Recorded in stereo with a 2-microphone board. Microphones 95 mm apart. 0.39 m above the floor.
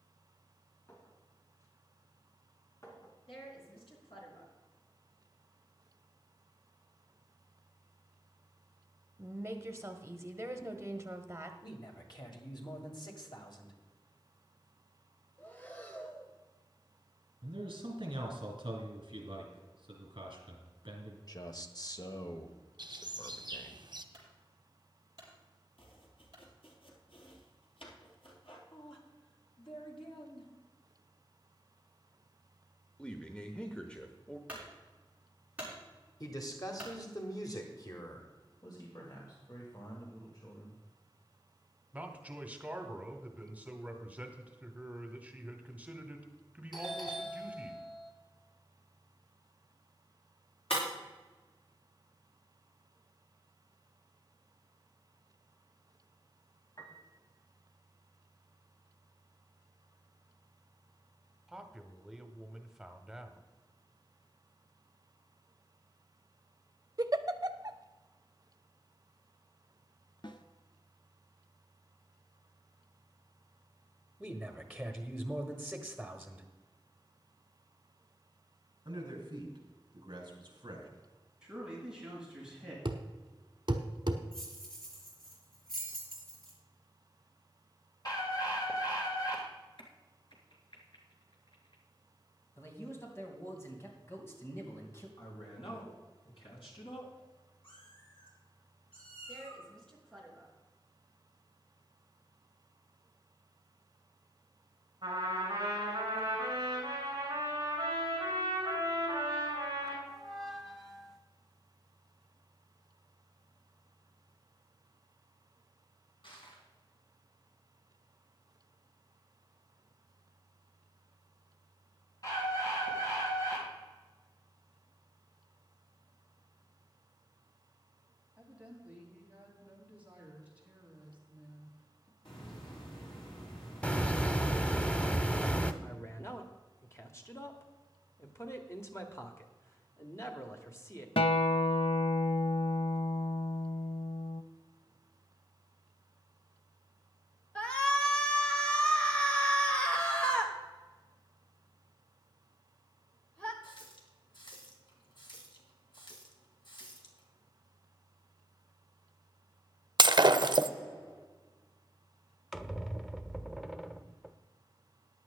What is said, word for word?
There is Mister Clutterbug. Make yourself easy. There is no danger of that. We never care to use more than six thousand. And there's something else I'll tell you if you like, said Lukashka, bending. Just so, said Barbicane. Oh, there again. Leaving a handkerchief, or... He discusses the music cure. Was he perhaps very fond of little children? Mountjoy Scarborough had been so represented to her that she had considered it to be almost a duty. Popularly, a woman found out. We never care to use more than six thousand. Under their feet, the grass was fresh. Surely this youngster's head. Well, they used up their woods and kept goats to nibble and kill. I ran out and catched it up. There is Mister Clutterbug. Evidently, he had no desire to terrorize the man. I ran out and catched it up and put it into my pocket and never let her see it.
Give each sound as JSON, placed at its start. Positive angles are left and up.
{"t": 0.9, "sound": "a clink", "side_deg": 30, "distance_m": 2.5}
{"t": 3.3, "sound": "a woman speaking", "side_deg": 75, "distance_m": 4.0}
{"t": 9.2, "sound": "a woman speaking", "side_deg": -25, "distance_m": 0.9}
{"t": 11.6, "sound": "a man speaking", "side_deg": 55, "distance_m": 2.0}
{"t": 15.4, "sound": "breathing", "side_deg": 25, "distance_m": 2.0}
{"t": 17.4, "sound": "a man speaking", "side_deg": -60, "distance_m": 2.5}
{"t": 21.3, "sound": "a man speaking", "side_deg": 45, "distance_m": 1.2}
{"t": 22.8, "sound": "a bird", "side_deg": -55, "distance_m": 1.0}
{"t": 24.1, "sound": "a clunk", "side_deg": -45, "distance_m": 6.0}
{"t": 25.8, "sound": "chopping", "side_deg": 80, "distance_m": 2.5}
{"t": 28.7, "sound": "a woman speaking", "side_deg": 70, "distance_m": 3.0}
{"t": 33.0, "sound": "a man speaking", "side_deg": 10, "distance_m": 0.9}
{"t": 34.5, "sound": "a clunk", "side_deg": -15, "distance_m": 5.5}
{"t": 36.2, "sound": "a man speaking", "side_deg": 40, "distance_m": 1.6}
{"t": 38.6, "sound": "a man speaking", "side_deg": 45, "distance_m": 2.0}
{"t": 41.9, "sound": "a man speaking", "side_deg": -15, "distance_m": 1.3}
{"t": 46.7, "sound": "a doorbell", "side_deg": 55, "distance_m": 3.0}
{"t": 50.7, "sound": "breaking glass", "side_deg": 85, "distance_m": 6.0}
{"t": 56.8, "sound": "a piano", "side_deg": 45, "distance_m": 1.8}
{"t": 61.5, "sound": "a man speaking", "side_deg": -5, "distance_m": 1.2}
{"t": 67.0, "sound": "a giggle", "side_deg": -45, "distance_m": 0.6}
{"t": 70.2, "sound": "a snare drum", "side_deg": 55, "distance_m": 0.9}
{"t": 74.2, "sound": "a man speaking", "side_deg": -5, "distance_m": 1.1}
{"t": 78.8, "sound": "a man speaking", "side_deg": -50, "distance_m": 3.5}
{"t": 81.4, "sound": "a man speaking", "side_deg": -10, "distance_m": 4.5}
{"t": 82.8, "sound": "a thud", "side_deg": -55, "distance_m": 1.1}
{"t": 84.3, "sound": "keys jangling", "side_deg": 5, "distance_m": 5.0}
{"t": 88.0, "sound": "a scream", "side_deg": 45, "distance_m": 1.7}
{"t": 89.8, "sound": "a crack", "side_deg": 60, "distance_m": 1.8}
{"t": 92.6, "sound": "a man speaking", "side_deg": 30, "distance_m": 3.5}
{"t": 95.2, "sound": "a man speaking", "side_deg": 75, "distance_m": 3.5}
{"t": 97.6, "sound": "a cat meowing", "side_deg": 75, "distance_m": 4.5}
{"t": 99.3, "sound": "a woman speaking", "side_deg": 5, "distance_m": 5.0}
{"t": 105.0, "sound": "a trumpet", "side_deg": -50, "distance_m": 6.5}
{"t": 110.0, "sound": "a squeak", "side_deg": 0, "distance_m": 1.9}
{"t": 116.2, "sound": "crushing", "side_deg": 65, "distance_m": 3.0}
{"t": 122.2, "sound": "a scream", "side_deg": 40, "distance_m": 5.0}
{"t": 128.4, "sound": "a woman speaking", "side_deg": -20, "distance_m": 3.5}
{"t": 132.2, "sound": "a hiss", "side_deg": 70, "distance_m": 4.0}
{"t": 133.8, "sound": "a hiss", "side_deg": 15, "distance_m": 0.7}
{"t": 135.8, "sound": "a man speaking", "side_deg": 30, "distance_m": 1.3}
{"t": 141.2, "sound": "a guitar", "side_deg": 80, "distance_m": 0.6}
{"t": 147.6, "sound": "a shout", "side_deg": 15, "distance_m": 1.9}
{"t": 153.6, "sound": "a running tap", "side_deg": 60, "distance_m": 2.0}
{"t": 160.0, "sound": "breaking glass", "side_deg": -55, "distance_m": 0.6}
{"t": 162.5, "sound": "a squeak", "side_deg": 0, "distance_m": 0.6}